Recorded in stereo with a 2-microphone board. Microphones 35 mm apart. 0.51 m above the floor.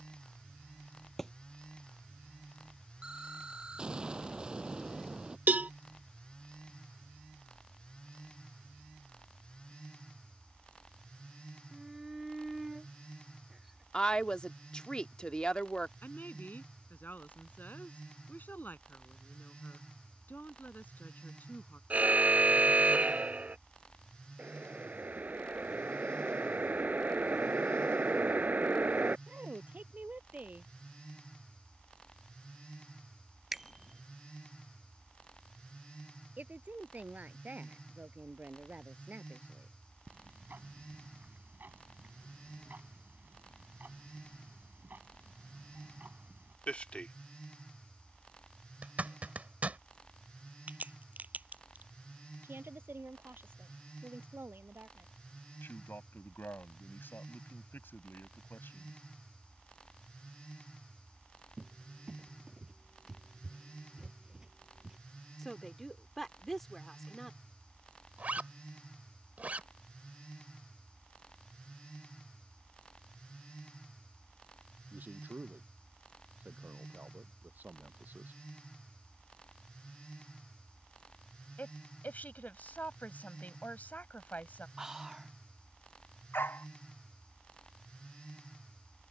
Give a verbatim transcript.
I was a treat to the other work. And maybe, as Allison says, we shall like her when we know her. Don't let us judge her too harshly. Oh, take me with thee. If it's anything like that, broke in Brenda rather snappishly. Fifty. He entered the sitting room cautiously, moving slowly in the darkness. Shoe dropped to the ground, and he sat looking fixedly at the questioner. So they do, but this warehouse cannot... You see, truly, said Colonel Talbot with some emphasis. If if she could have suffered something or sacrificed something.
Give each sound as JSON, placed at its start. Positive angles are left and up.
{"t": 1.2, "sound": "a thud", "side_deg": 5}
{"t": 3.0, "sound": "an explosion", "side_deg": -25}
{"t": 5.5, "sound": "a cowbell", "side_deg": -55}
{"t": 11.7, "sound": "a shout", "side_deg": -5}
{"t": 13.9, "sound": "a woman speaking", "side_deg": 25}
{"t": 16.0, "sound": "a woman speaking", "side_deg": 55}
{"t": 21.9, "sound": "a car horn", "side_deg": -45}
{"t": 24.4, "sound": "a whoosh", "side_deg": -45}
{"t": 29.3, "sound": "a woman speaking", "side_deg": -45}
{"t": 33.5, "sound": "a bicycle bell", "side_deg": -10}
{"t": 36.4, "sound": "a woman speaking", "side_deg": -50}
{"t": 40.1, "sound": "ticking", "side_deg": -60}
{"t": 46.7, "sound": "a man speaking", "side_deg": 35}
{"t": 48.8, "sound": "a zipper", "side_deg": -40}
{"t": 50.7, "sound": "a crack", "side_deg": -40}
{"t": 52.4, "sound": "a woman speaking", "side_deg": -75}
{"t": 55.6, "sound": "a man speaking", "side_deg": 70}
{"t": 61.6, "sound": "a cupboard door", "side_deg": -15}
{"t": 65.4, "sound": "a woman speaking", "side_deg": 10}
{"t": 68.2, "sound": "a zipper", "side_deg": -45}
{"t": 74.9, "sound": "a man speaking", "side_deg": -55}
{"t": 81.6, "sound": "a woman speaking", "side_deg": 45}
{"t": 84.8, "sound": "whispering", "side_deg": -15}
{"t": 86.3, "sound": "a dog barking", "side_deg": 65}